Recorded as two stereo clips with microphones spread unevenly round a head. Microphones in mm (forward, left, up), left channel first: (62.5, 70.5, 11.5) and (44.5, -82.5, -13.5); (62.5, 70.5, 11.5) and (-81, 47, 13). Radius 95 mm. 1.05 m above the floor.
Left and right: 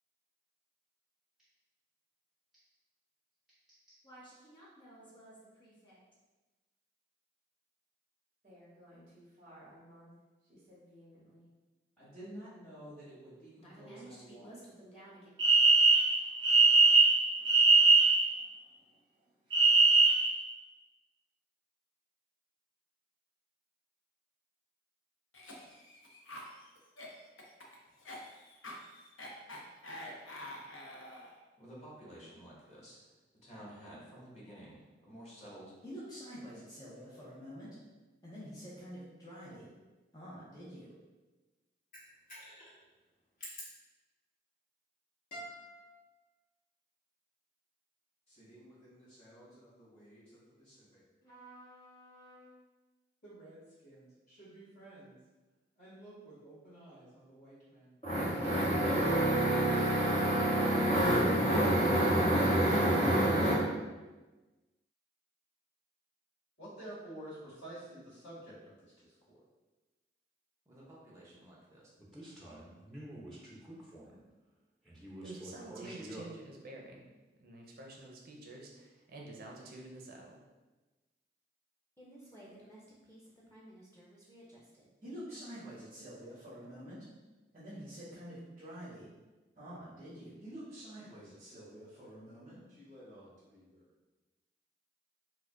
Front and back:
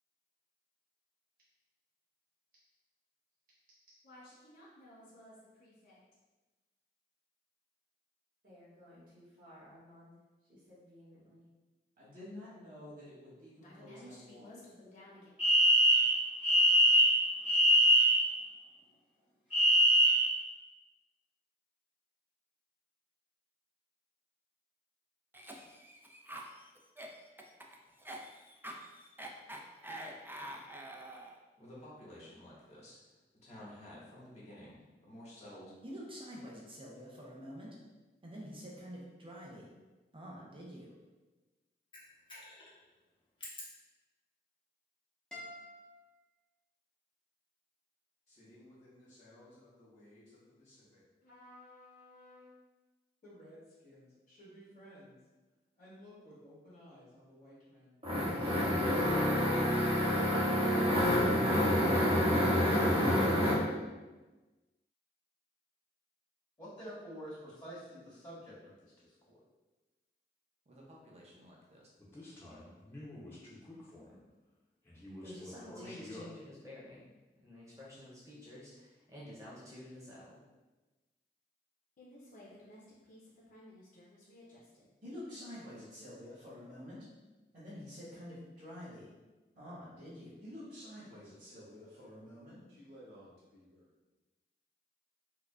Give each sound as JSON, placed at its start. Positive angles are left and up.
{"t": 1.4, "sound": "scissors", "azimuth_deg": 180, "distance_m": 1.1}
{"t": 4.0, "sound": "a woman speaking", "azimuth_deg": 25, "distance_m": 1.5}
{"t": 8.4, "sound": "a woman speaking", "azimuth_deg": -140, "distance_m": 1.5}
{"t": 12.0, "sound": "a woman speaking", "azimuth_deg": 170, "distance_m": 1.5}
{"t": 13.6, "sound": "a woman speaking", "azimuth_deg": 30, "distance_m": 1.2}
{"t": 15.4, "sound": "a fire alarm", "azimuth_deg": -90, "distance_m": 1.2}
{"t": 25.3, "sound": "a cough", "azimuth_deg": 110, "distance_m": 0.6}
{"t": 31.6, "sound": "a man speaking", "azimuth_deg": 40, "distance_m": 1.2}
{"t": 35.8, "sound": "a man speaking", "azimuth_deg": 155, "distance_m": 0.6}
{"t": 41.9, "sound": "a camera shutter", "azimuth_deg": 55, "distance_m": 0.9}
{"t": 45.3, "sound": "a guitar", "azimuth_deg": 95, "distance_m": 1.0}
{"t": 48.3, "sound": "a man speaking", "azimuth_deg": 35, "distance_m": 1.6}
{"t": 51.2, "sound": "a trumpet", "azimuth_deg": 25, "distance_m": 1.9}
{"t": 53.2, "sound": "a woman speaking", "azimuth_deg": 50, "distance_m": 1.7}
{"t": 58.0, "sound": "a drill", "azimuth_deg": 150, "distance_m": 1.0}
{"t": 66.6, "sound": "a man speaking", "azimuth_deg": 75, "distance_m": 1.8}
{"t": 70.7, "sound": "a man speaking", "azimuth_deg": -155, "distance_m": 0.6}
{"t": 72.0, "sound": "a man speaking", "azimuth_deg": -30, "distance_m": 0.6}
{"t": 75.2, "sound": "a man speaking", "azimuth_deg": -100, "distance_m": 0.6}
{"t": 82.0, "sound": "a woman speaking", "azimuth_deg": 5, "distance_m": 0.5}
{"t": 85.0, "sound": "a man speaking", "azimuth_deg": -145, "distance_m": 1.4}
{"t": 90.4, "sound": "a man speaking", "azimuth_deg": -165, "distance_m": 1.5}
{"t": 92.7, "sound": "a man speaking", "azimuth_deg": -145, "distance_m": 1.0}